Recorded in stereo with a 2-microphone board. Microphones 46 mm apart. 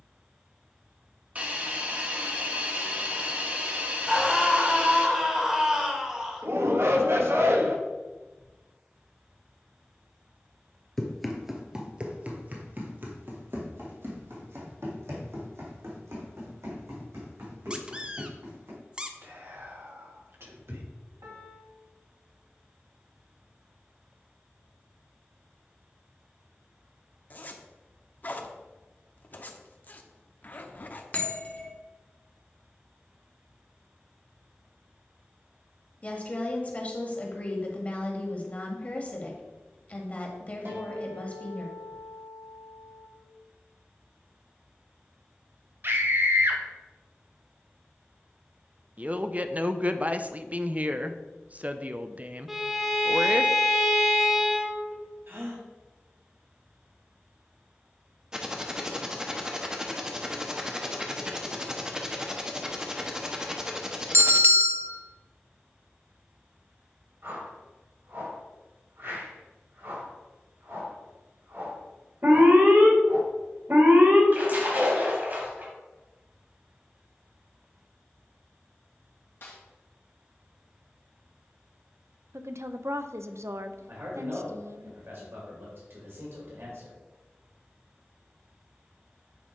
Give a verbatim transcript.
The Australian specialists agreed that the malady was non-parasitic and that, therefore, it must be neurotoxic. "You'll get no good by sleeping here," said the old dame. "For if Cook until the broth is absorbed. I hardly know, steam. And Professor Buckard looked to the Cinto to answer.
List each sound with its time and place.
1.4 s a hiss: 30° right (ahead or behind), 1.1 m
4.1 s a scream: 10° right (ahead or behind), 1.9 m
6.4 s a shout: 65° right (ahead or behind), 1.3 m
11.0 s running footsteps: 10° left (ahead or behind), 1.2 m; by 18.7 s 80° right, 5.5 m
17.7 s a squeak: 20° right (ahead or behind), 0.7 m
19.2 s whispering: 65° right (ahead or behind), 2.5 m
21.2 s a piano: 80° right, 1.9 m
27.3 s a zipper: 40° left (ahead or behind), 0.8 m
31.1 s a bell: 40° left (ahead or behind), 1.5 m
36.0 s a woman speaking: 35° left (ahead or behind), 1.7 m
40.6 s a guitar: 65° right (ahead or behind), 3.5 m
45.8 s a scream: 55° right (ahead or behind), 1.5 m
49.0 s a man speaking: 35° right (ahead or behind), 0.5 m
52.5 s a violin: 5° right (ahead or behind), 1.0 m
55.3 s a gasp: 55° right (ahead or behind), 1.6 m
58.3 s typing on a keyboard: 15° right (ahead or behind), 1.0 m
64.1 s a bell: 60° right (ahead or behind), 0.6 m
67.2 s a whoosh: 75° right (ahead or behind), 3 m
72.2 s an alarm: 55° right (ahead or behind), 1.7 m
74.3 s a splash: 45° right (ahead or behind), 3 m
79.4 s a snare drum: 50° left (ahead or behind), 1.9 m
82.3 s a woman speaking: 75° right (ahead or behind), 0.6 m
83.9 s a man speaking: 65° right (ahead or behind), 2.5 m